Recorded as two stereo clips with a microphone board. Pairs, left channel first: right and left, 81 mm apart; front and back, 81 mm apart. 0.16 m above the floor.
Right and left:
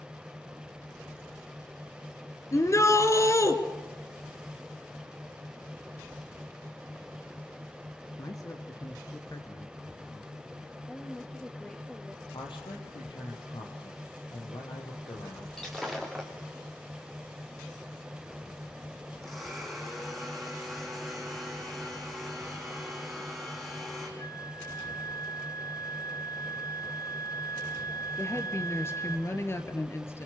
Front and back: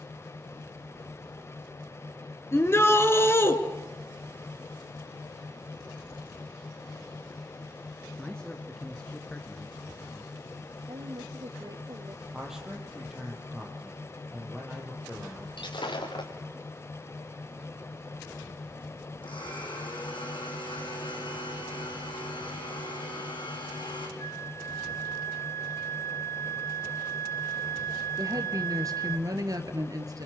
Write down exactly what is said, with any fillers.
No! Myself becomes too pregnant. I don't know if it's right. Our strength is kind of strong, and when I looked around, the head bee nurse came running up in an instant.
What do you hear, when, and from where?
2.5 s a shout: 50° right, 2 m
8.2 s a man speaking: 75° right, 2 m
10.9 s a woman speaking: 170° right, 3 m
12.3 s a man speaking: 95° right, 5.5 m
15.6 s breaking glass: 5° right, 4.5 m
19.2 s a blender: straight ahead, 6.5 m
24.2 s a flute: 40° right, 4.5 m
28.2 s a woman speaking: 145° right, 3 m